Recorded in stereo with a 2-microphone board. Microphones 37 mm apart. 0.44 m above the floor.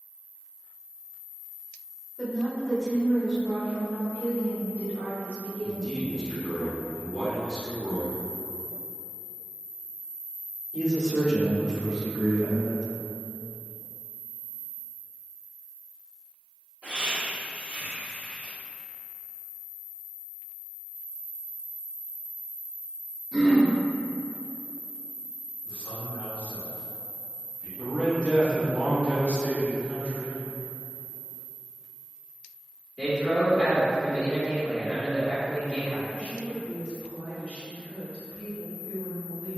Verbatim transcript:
But none of the timber was brought from Mount Pelion did Artemis begin. Indeed, Mister Girl. And why did Mister Roy? He is a surgeon of the first degree of eminence. The sun now sets. The Red Death had long devastated the country. They drove out through the enemy land under the echoing gate. She was polite as she could to people who were in the lead.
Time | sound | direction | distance
2.2 | a woman speaking | 15° left (ahead or behind) | 1.1 m
5.6 | a man speaking | centre (ahead or behind) | 1.3 m
10.7 | a man speaking | 15° right (ahead or behind) | 0.7 m
16.8 | laughter | 40° right (ahead or behind) | 1.9 m
23.3 | throat clearing | 5° left (ahead or behind) | 0.8 m
25.6 | a man speaking | 45° right (ahead or behind) | 1.8 m
27.8 | a man speaking | 25° right (ahead or behind) | 1.2 m
33.0 | a man speaking | 10° right (ahead or behind) | 1.2 m
36.1 | a woman speaking | 30° right (ahead or behind) | 1.8 m